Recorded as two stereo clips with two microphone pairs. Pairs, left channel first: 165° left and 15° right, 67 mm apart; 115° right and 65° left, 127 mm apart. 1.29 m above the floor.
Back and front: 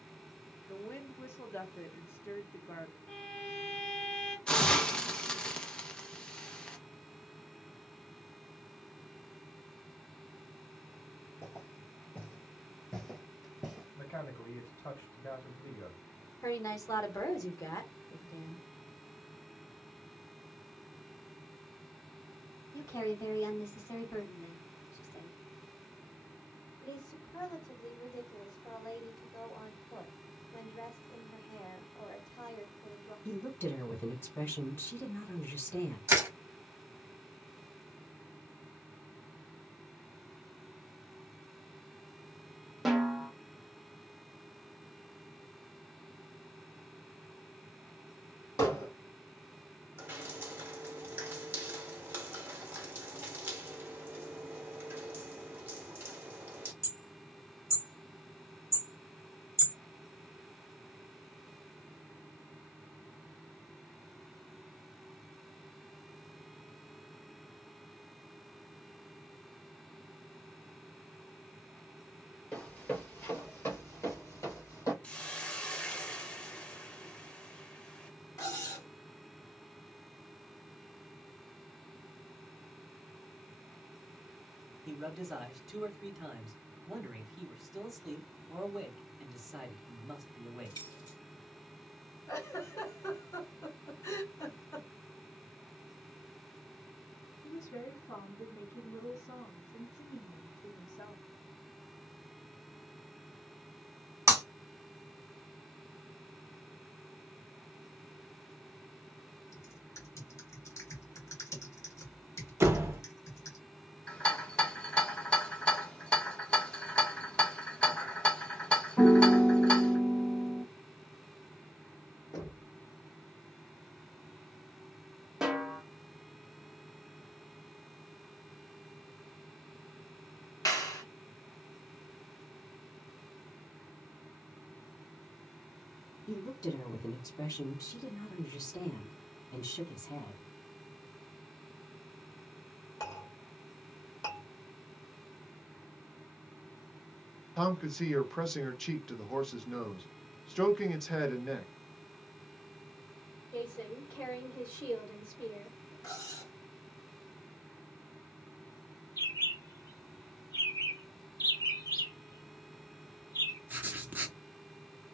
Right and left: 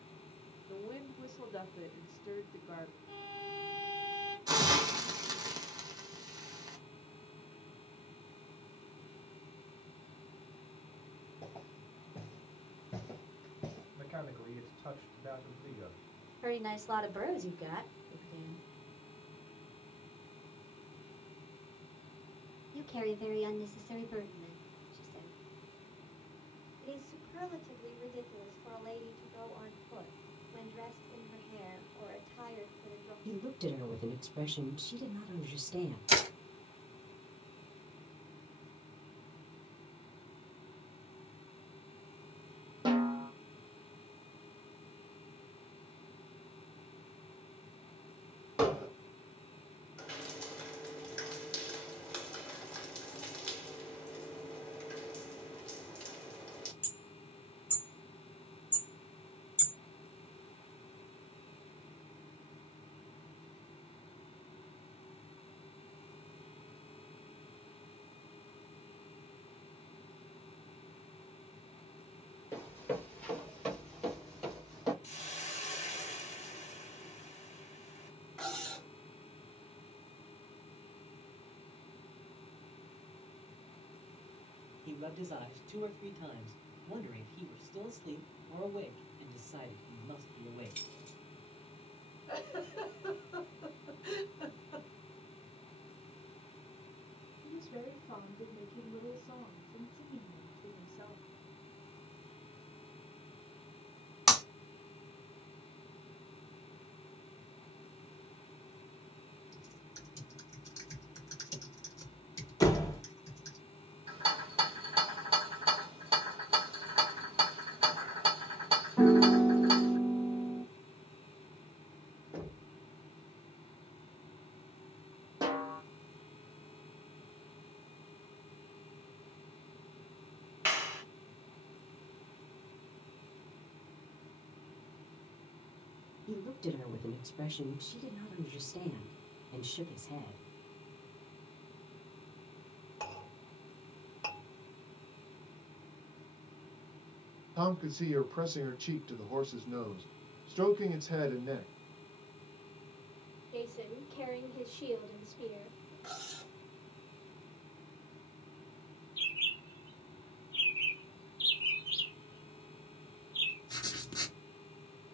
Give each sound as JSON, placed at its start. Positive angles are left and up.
{"t": 0.7, "sound": "a woman speaking", "azimuth_deg": -155, "distance_m": 0.6}
{"t": 3.1, "sound": "a violin", "azimuth_deg": -120, "distance_m": 1.2}
{"t": 4.5, "sound": "a hiss", "azimuth_deg": 105, "distance_m": 0.5}
{"t": 11.4, "sound": "footsteps", "azimuth_deg": 175, "distance_m": 1.7}
{"t": 13.9, "sound": "a man speaking", "azimuth_deg": 130, "distance_m": 1.1}
{"t": 16.4, "sound": "a woman speaking", "azimuth_deg": 135, "distance_m": 1.0}
{"t": 22.7, "sound": "a woman speaking", "azimuth_deg": -170, "distance_m": 1.9}
{"t": 26.8, "sound": "a woman speaking", "azimuth_deg": 155, "distance_m": 1.5}
{"t": 33.2, "sound": "a woman speaking", "azimuth_deg": 115, "distance_m": 1.1}
{"t": 36.1, "sound": "crushing", "azimuth_deg": 35, "distance_m": 0.9}
{"t": 42.9, "sound": "a snare drum", "azimuth_deg": 75, "distance_m": 0.7}
{"t": 48.6, "sound": "hammering", "azimuth_deg": 150, "distance_m": 1.9}
{"t": 50.0, "sound": "dripping", "azimuth_deg": -40, "distance_m": 1.0}
{"t": 56.8, "sound": "hammering", "azimuth_deg": 180, "distance_m": 1.6}
{"t": 72.5, "sound": "running footsteps", "azimuth_deg": -155, "distance_m": 1.4}
{"t": 75.0, "sound": "a hiss", "azimuth_deg": -125, "distance_m": 0.8}
{"t": 78.4, "sound": "cutlery clinking", "azimuth_deg": 165, "distance_m": 1.3}
{"t": 84.8, "sound": "a man speaking", "azimuth_deg": 75, "distance_m": 0.9}
{"t": 90.7, "sound": "keys jangling", "azimuth_deg": 165, "distance_m": 1.5}
{"t": 92.3, "sound": "a giggle", "azimuth_deg": -165, "distance_m": 1.9}
{"t": 97.4, "sound": "a woman speaking", "azimuth_deg": -160, "distance_m": 1.7}
{"t": 104.3, "sound": "breaking glass", "azimuth_deg": -25, "distance_m": 1.0}
{"t": 109.5, "sound": "typing on a keyboard", "azimuth_deg": -170, "distance_m": 2.0}
{"t": 112.6, "sound": "a door slam", "azimuth_deg": -55, "distance_m": 0.7}
{"t": 114.1, "sound": "a rattle", "azimuth_deg": 100, "distance_m": 0.7}
{"t": 119.0, "sound": "a piano", "azimuth_deg": -170, "distance_m": 0.6}
{"t": 122.3, "sound": "knocking", "azimuth_deg": 145, "distance_m": 1.1}
{"t": 125.4, "sound": "a snare drum", "azimuth_deg": 65, "distance_m": 0.9}
{"t": 130.7, "sound": "a clap", "azimuth_deg": 140, "distance_m": 0.9}
{"t": 136.3, "sound": "a woman speaking", "azimuth_deg": -170, "distance_m": 0.9}
{"t": 143.0, "sound": "a clink", "azimuth_deg": -170, "distance_m": 1.5}
{"t": 147.6, "sound": "a man speaking", "azimuth_deg": 90, "distance_m": 0.6}
{"t": 153.5, "sound": "a woman speaking", "azimuth_deg": -165, "distance_m": 1.2}
{"t": 156.0, "sound": "cutlery clinking", "azimuth_deg": 150, "distance_m": 1.9}
{"t": 159.2, "sound": "a bird", "azimuth_deg": -170, "distance_m": 1.1}
{"t": 163.7, "sound": "writing", "azimuth_deg": -70, "distance_m": 0.5}